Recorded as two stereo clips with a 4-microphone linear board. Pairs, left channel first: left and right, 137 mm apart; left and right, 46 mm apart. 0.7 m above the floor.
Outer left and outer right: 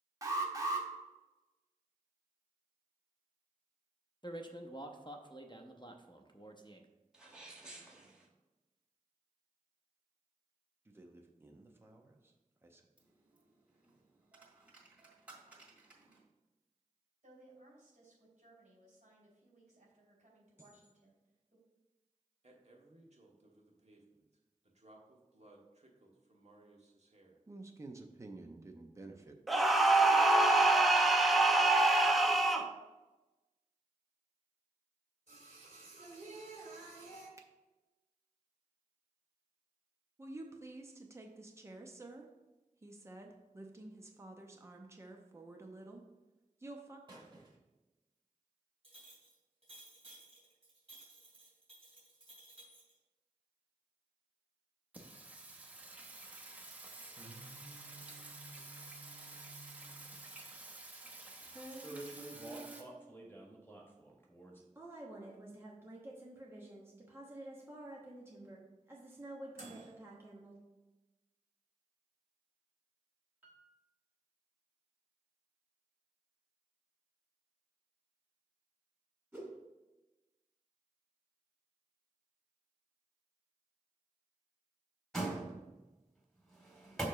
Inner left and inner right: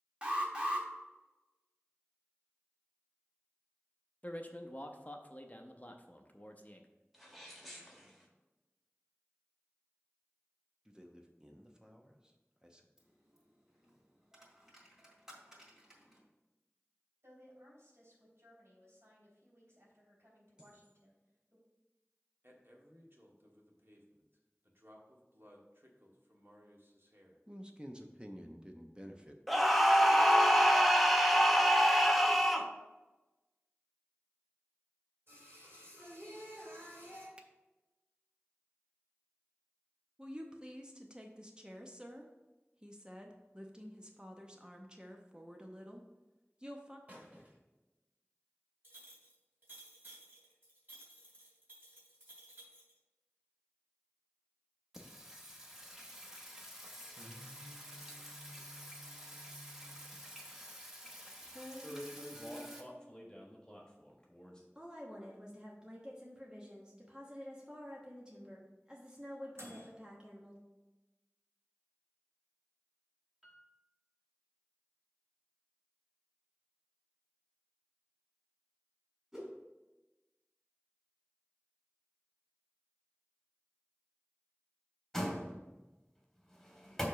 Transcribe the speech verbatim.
Sir Richmond walked thoughtfully down the platform towards the exit. Do they live in the flowers? I see. So the armistice with Germany was signed a few weeks after her coming to Washington. At every jolt over the pavement, a drop of blood trickled from Marius's hair. Moonskin's opinion didn't benefit. Will you please to take this chair, sir? He said, lifting his father's armchair forward a little. You'll find... Sir Richmond walked thoughtfully down the platform towards... All I wanted was to have blankets and provisions deposited as far up in the timber as the snow would permit the pack animal.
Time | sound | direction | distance
0.2 | an alarm | 25° right (ahead or behind) | 1.1 m
4.2 | a man speaking | 35° left (ahead or behind) | 0.7 m
7.1 | a sneeze | 5° right (ahead or behind) | 1.6 m
10.8 | a man speaking | 15° right (ahead or behind) | 0.7 m
13.0 | a dropped coin | 10° right (ahead or behind) | 1.9 m
17.2 | a woman speaking | 65° right (ahead or behind) | 3 m
20.6 | a dropped coin | 20° right (ahead or behind) | 3.5 m
22.4 | a man speaking | 55° right (ahead or behind) | 1.3 m
27.5 | a man speaking | 20° right (ahead or behind) | 0.5 m
29.5 | a scream | centre (ahead or behind) | 0.7 m
35.3 | singing | 60° right (ahead or behind) | 3 m
37.4 | a finger snap | 20° right (ahead or behind) | 0.6 m
40.2 | a woman speaking | 20° right (ahead or behind) | 0.6 m
47.1 | a squeak | 35° right (ahead or behind) | 1.3 m
48.8 | a clink | 45° right (ahead or behind) | 3 m
54.9 | singing | 10° right (ahead or behind) | 0.8 m
61.8 | a man speaking | 15° left (ahead or behind) | 1.4 m
64.8 | a woman speaking | 20° right (ahead or behind) | 1.0 m
69.6 | a microwave | 75° right (ahead or behind) | 2.5 m
73.4 | a piano | 10° right (ahead or behind) | 1.1 m
79.3 | a whoosh | 15° right (ahead or behind) | 3 m
85.1 | a door slam | 5° left (ahead or behind) | 1.3 m